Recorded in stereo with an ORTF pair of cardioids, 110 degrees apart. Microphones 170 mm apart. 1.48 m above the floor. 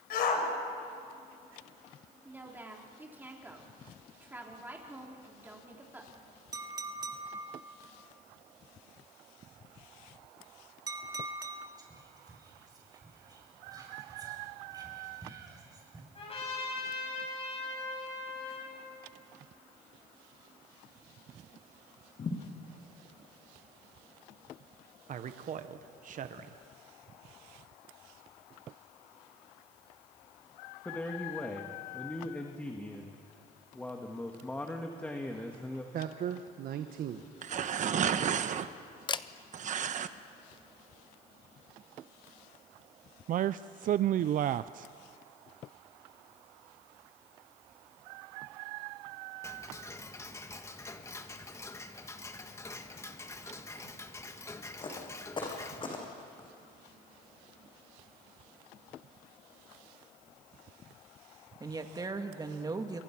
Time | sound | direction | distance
0.1 | a shout | 65° left | 6 m
2.2 | a woman speaking | 10° right | 4 m
6.5 | a clink | 25° right | 1.9 m
11.8 | whispering | 20° right | 8 m
16.1 | a trumpet | 35° left | 8.5 m
22.2 | a thud | 40° left | 6 m
25.1 | a man speaking | 50° right | 1.3 m
30.9 | a man speaking | 10° left | 2.0 m
35.9 | a man speaking | 60° right | 1.2 m
37.4 | tearing paper | 45° right | 1.1 m
39.1 | a camera shutter | 25° left | 0.8 m
43.3 | a man speaking | 55° right | 0.5 m
49.4 | ticking | 15° left | 1.6 m
54.8 | footsteps | 30° left | 5.5 m
61.6 | a woman speaking | 20° right | 1.9 m